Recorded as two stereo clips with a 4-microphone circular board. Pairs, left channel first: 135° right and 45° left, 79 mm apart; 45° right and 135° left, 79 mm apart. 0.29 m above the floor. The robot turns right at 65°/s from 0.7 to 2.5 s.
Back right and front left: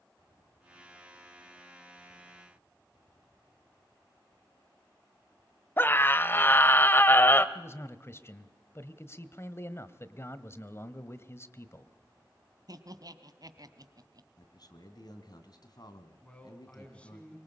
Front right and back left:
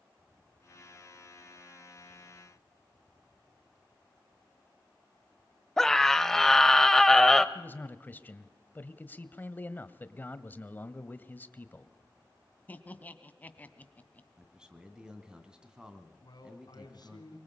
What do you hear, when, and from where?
5.8 s a scream: 125° right, 1.2 m
7.5 s a man speaking: 100° right, 1.2 m
12.7 s laughter: 20° left, 1.9 m
14.4 s a man speaking: 150° right, 2.5 m
16.2 s a man speaking: 60° right, 3.5 m